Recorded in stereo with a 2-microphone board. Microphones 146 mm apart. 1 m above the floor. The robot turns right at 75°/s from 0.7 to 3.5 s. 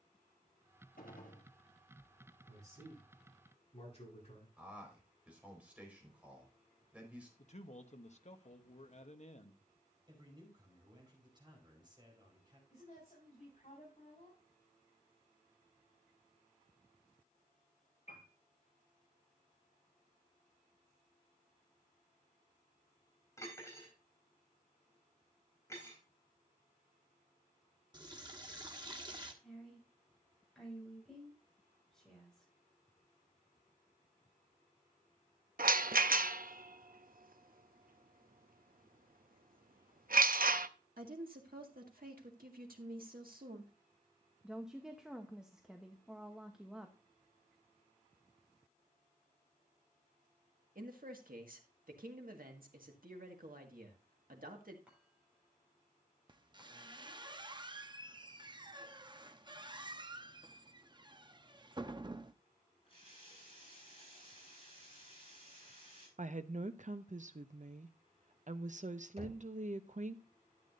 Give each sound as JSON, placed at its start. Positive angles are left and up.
{"t": 1.0, "sound": "a gunshot", "azimuth_deg": 95, "distance_m": 3.5}
{"t": 2.5, "sound": "a man speaking", "azimuth_deg": -35, "distance_m": 10.0}
{"t": 4.6, "sound": "a man speaking", "side_deg": -10, "distance_m": 4.5}
{"t": 7.4, "sound": "a man speaking", "side_deg": 50, "distance_m": 1.0}
{"t": 10.1, "sound": "a man speaking", "side_deg": -30, "distance_m": 5.0}
{"t": 12.7, "sound": "a woman speaking", "side_deg": 50, "distance_m": 5.0}
{"t": 18.1, "sound": "a piano", "side_deg": 50, "distance_m": 8.5}
{"t": 23.4, "sound": "cutlery clinking", "side_deg": 20, "distance_m": 3.5}
{"t": 27.9, "sound": "a running tap", "side_deg": -30, "distance_m": 1.4}
{"t": 29.4, "sound": "a woman speaking", "side_deg": 5, "distance_m": 6.0}
{"t": 35.6, "sound": "a rattle", "side_deg": -75, "distance_m": 0.6}
{"t": 41.0, "sound": "a woman speaking", "side_deg": -75, "distance_m": 1.9}
{"t": 44.4, "sound": "a woman speaking", "side_deg": -5, "distance_m": 1.0}
{"t": 50.8, "sound": "a man speaking", "side_deg": -75, "distance_m": 1.8}
{"t": 54.9, "sound": "a chime", "side_deg": -5, "distance_m": 6.0}
{"t": 56.3, "sound": "a squeak", "side_deg": -30, "distance_m": 0.5}
{"t": 62.9, "sound": "a running tap", "side_deg": 40, "distance_m": 6.0}
{"t": 66.2, "sound": "a woman speaking", "side_deg": -55, "distance_m": 0.7}
{"t": 69.2, "sound": "knocking", "side_deg": -45, "distance_m": 7.0}